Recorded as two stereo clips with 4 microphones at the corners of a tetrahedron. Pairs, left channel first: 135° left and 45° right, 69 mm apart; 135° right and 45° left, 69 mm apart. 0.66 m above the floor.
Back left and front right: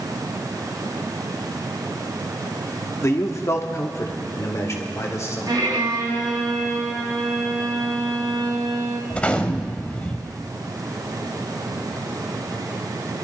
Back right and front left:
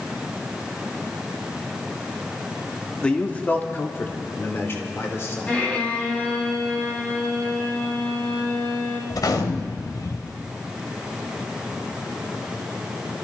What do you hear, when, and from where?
3.0 s a man speaking: 155° left, 1.0 m; by 5.7 s 175° left, 2.5 m
5.5 s a violin: 65° right, 3 m
9.1 s a gunshot: 155° right, 0.9 m